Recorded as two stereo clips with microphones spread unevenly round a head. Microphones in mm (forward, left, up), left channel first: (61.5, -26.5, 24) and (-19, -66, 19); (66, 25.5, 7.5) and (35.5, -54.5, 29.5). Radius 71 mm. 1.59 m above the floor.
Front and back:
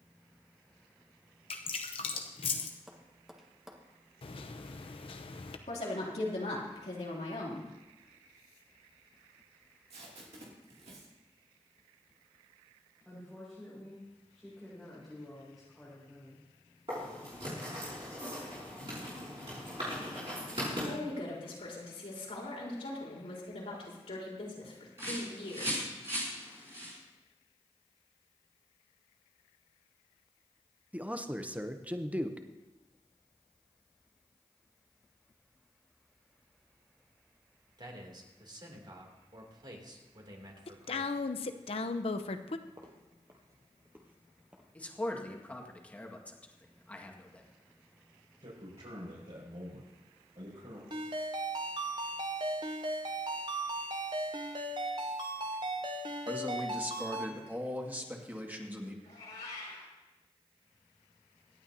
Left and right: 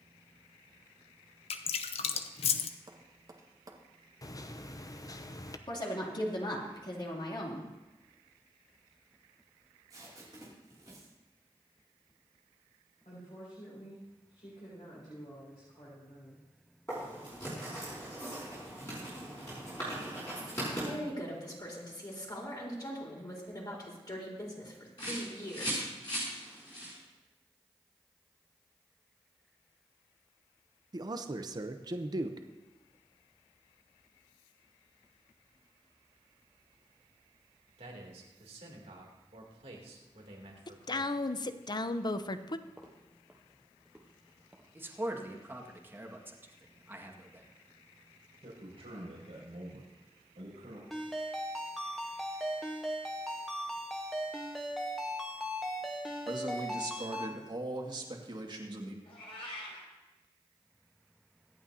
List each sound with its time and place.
1.5 s dripping: 70° left, 0.7 m
2.9 s tapping: 65° right, 1.5 m
4.2 s a microwave: 15° left, 0.8 m
5.7 s a woman speaking: 35° left, 3 m
9.9 s tape being pulled: 175° right, 2.5 m
13.1 s a woman speaking: 110° left, 5.5 m
16.9 s writing: 145° left, 5.5 m
20.8 s a woman speaking: 25° left, 4.5 m
25.0 s a bird: 135° left, 6 m
30.9 s a man speaking: 80° right, 0.8 m
37.8 s a man speaking: 115° right, 3 m
40.7 s a woman speaking: 25° left, 0.7 m
42.7 s footsteps: 170° left, 1.9 m; by 44.6 s 80° right, 1.8 m
44.8 s a man speaking: 50° right, 1.9 m
48.4 s a man speaking: 130° right, 6 m
50.9 s a ringtone: 175° left, 0.7 m
56.3 s a man speaking: 80° right, 2.5 m
59.0 s a cat meowing: 50° left, 3.5 m